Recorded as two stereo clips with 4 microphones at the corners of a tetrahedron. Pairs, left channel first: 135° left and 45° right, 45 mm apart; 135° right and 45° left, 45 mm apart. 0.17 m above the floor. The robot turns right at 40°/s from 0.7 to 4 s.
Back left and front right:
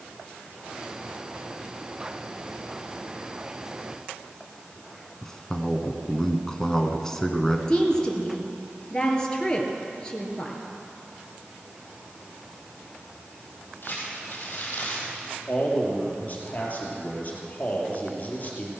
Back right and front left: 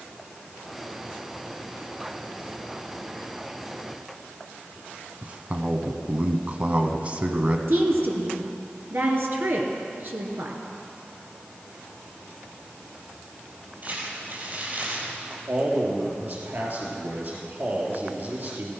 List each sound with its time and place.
5.2 s a man speaking: 65° left, 1.2 m
7.7 s a woman speaking: 65° left, 2.5 m
13.8 s crumpling: 90° left, 4 m
15.5 s a man speaking: 85° left, 3.5 m